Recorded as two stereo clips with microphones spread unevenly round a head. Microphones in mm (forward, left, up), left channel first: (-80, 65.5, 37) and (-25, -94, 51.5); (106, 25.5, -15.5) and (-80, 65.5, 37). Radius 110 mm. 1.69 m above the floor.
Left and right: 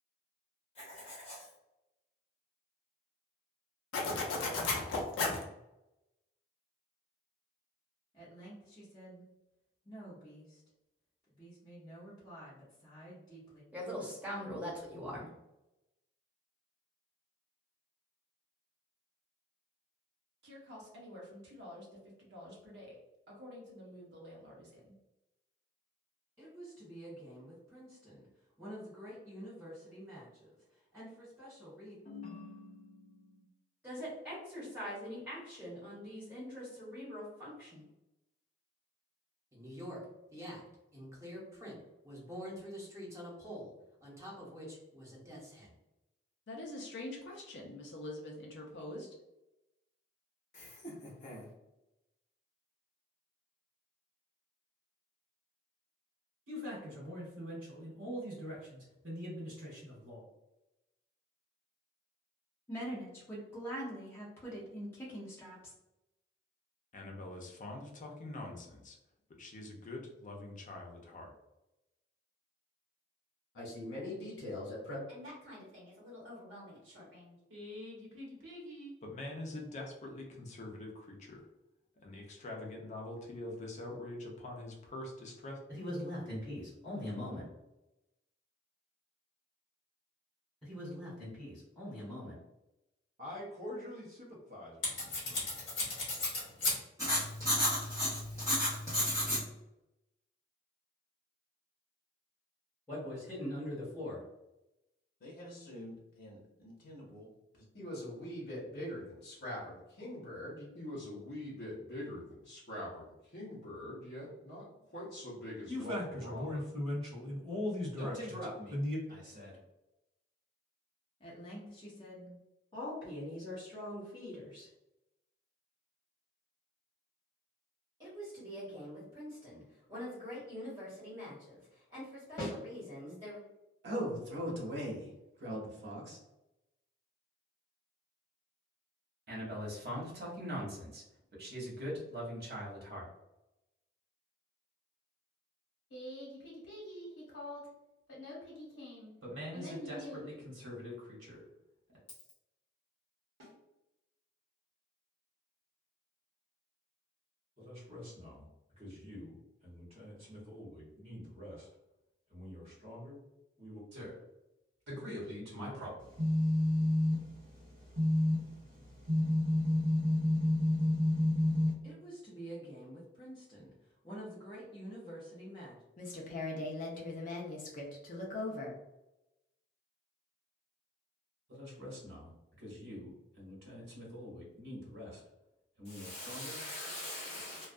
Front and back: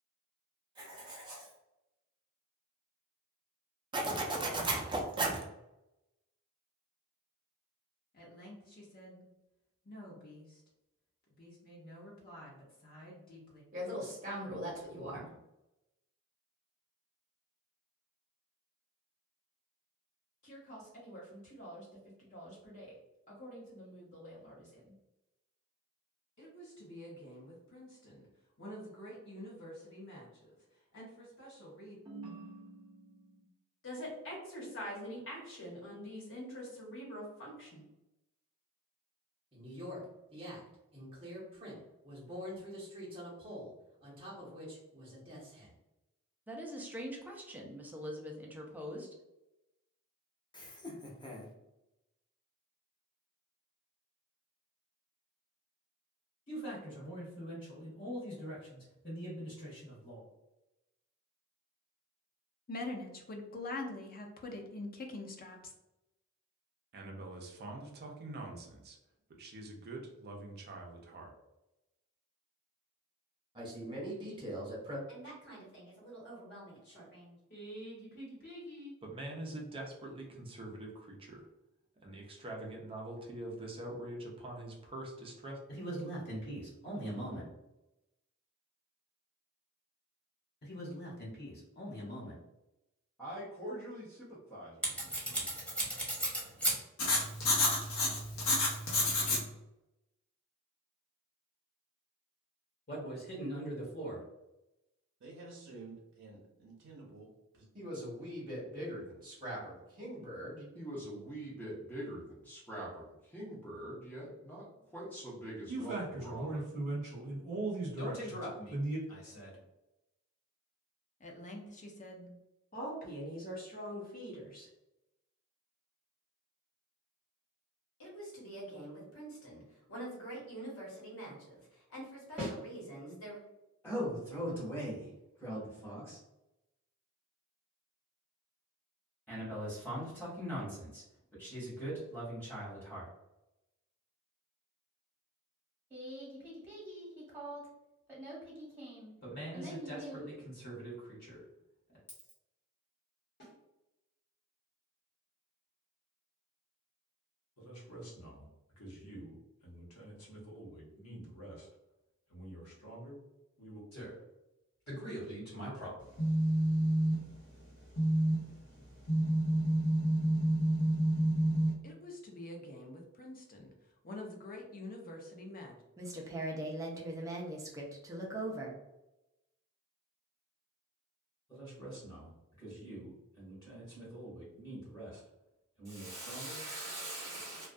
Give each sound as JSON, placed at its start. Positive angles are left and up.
{"t": 0.8, "sound": "writing", "azimuth_deg": 150, "distance_m": 0.9}
{"t": 3.9, "sound": "a zipper", "azimuth_deg": 100, "distance_m": 0.5}
{"t": 8.1, "sound": "a woman speaking", "azimuth_deg": 35, "distance_m": 0.7}
{"t": 13.7, "sound": "a woman speaking", "azimuth_deg": -150, "distance_m": 1.0}
{"t": 20.4, "sound": "a woman speaking", "azimuth_deg": -75, "distance_m": 0.8}
{"t": 26.4, "sound": "a woman speaking", "azimuth_deg": 15, "distance_m": 1.4}
{"t": 32.0, "sound": "a ringtone", "azimuth_deg": 150, "distance_m": 0.7}
{"t": 33.8, "sound": "a woman speaking", "azimuth_deg": 10, "distance_m": 1.1}
{"t": 39.5, "sound": "a man speaking", "azimuth_deg": -140, "distance_m": 0.9}
{"t": 46.5, "sound": "a woman speaking", "azimuth_deg": 100, "distance_m": 0.5}
{"t": 50.5, "sound": "laughter", "azimuth_deg": 55, "distance_m": 0.7}
{"t": 56.5, "sound": "a man speaking", "azimuth_deg": -70, "distance_m": 1.3}
{"t": 62.7, "sound": "a woman speaking", "azimuth_deg": 30, "distance_m": 0.5}
{"t": 66.9, "sound": "a man speaking", "azimuth_deg": 150, "distance_m": 0.6}
{"t": 73.5, "sound": "a man speaking", "azimuth_deg": 115, "distance_m": 1.2}
{"t": 75.1, "sound": "a woman speaking", "azimuth_deg": -60, "distance_m": 1.2}
{"t": 77.5, "sound": "a woman speaking", "azimuth_deg": -65, "distance_m": 1.1}
{"t": 79.0, "sound": "a man speaking", "azimuth_deg": 145, "distance_m": 0.5}
{"t": 85.7, "sound": "a man speaking", "azimuth_deg": 25, "distance_m": 1.2}
{"t": 90.6, "sound": "a man speaking", "azimuth_deg": 25, "distance_m": 1.2}
{"t": 93.2, "sound": "a man speaking", "azimuth_deg": -100, "distance_m": 0.5}
{"t": 94.8, "sound": "scissors", "azimuth_deg": 80, "distance_m": 1.0}
{"t": 97.0, "sound": "writing", "azimuth_deg": 0, "distance_m": 0.7}
{"t": 102.9, "sound": "a man speaking", "azimuth_deg": 30, "distance_m": 1.0}
{"t": 105.2, "sound": "a man speaking", "azimuth_deg": 135, "distance_m": 0.7}
{"t": 107.8, "sound": "a man speaking", "azimuth_deg": 120, "distance_m": 1.0}
{"t": 110.8, "sound": "a man speaking", "azimuth_deg": 80, "distance_m": 0.7}
{"t": 115.7, "sound": "a man speaking", "azimuth_deg": -135, "distance_m": 1.0}
{"t": 118.0, "sound": "a man speaking", "azimuth_deg": -20, "distance_m": 1.0}
{"t": 121.2, "sound": "a woman speaking", "azimuth_deg": 45, "distance_m": 0.6}
{"t": 122.7, "sound": "a woman speaking", "azimuth_deg": 35, "distance_m": 1.1}
{"t": 128.0, "sound": "a woman speaking", "azimuth_deg": 0, "distance_m": 1.1}
{"t": 132.4, "sound": "a snare drum", "azimuth_deg": 165, "distance_m": 1.4}
{"t": 133.8, "sound": "a man speaking", "azimuth_deg": -90, "distance_m": 0.9}
{"t": 139.3, "sound": "a man speaking", "azimuth_deg": -95, "distance_m": 1.0}
{"t": 145.9, "sound": "a woman speaking", "azimuth_deg": 105, "distance_m": 1.1}
{"t": 149.2, "sound": "a man speaking", "azimuth_deg": -65, "distance_m": 1.3}
{"t": 152.1, "sound": "a dropped coin", "azimuth_deg": 90, "distance_m": 1.0}
{"t": 153.4, "sound": "a snare drum", "azimuth_deg": -60, "distance_m": 1.2}
{"t": 157.6, "sound": "a man speaking", "azimuth_deg": -10, "distance_m": 1.0}
{"t": 163.9, "sound": "a man speaking", "azimuth_deg": -65, "distance_m": 1.2}
{"t": 166.0, "sound": "a phone buzzing", "azimuth_deg": -70, "distance_m": 1.9}
{"t": 171.8, "sound": "a woman speaking", "azimuth_deg": 40, "distance_m": 0.6}
{"t": 176.0, "sound": "a woman speaking", "azimuth_deg": 125, "distance_m": 0.5}
{"t": 181.5, "sound": "a man speaking", "azimuth_deg": -85, "distance_m": 1.0}
{"t": 185.8, "sound": "frying", "azimuth_deg": 145, "distance_m": 1.2}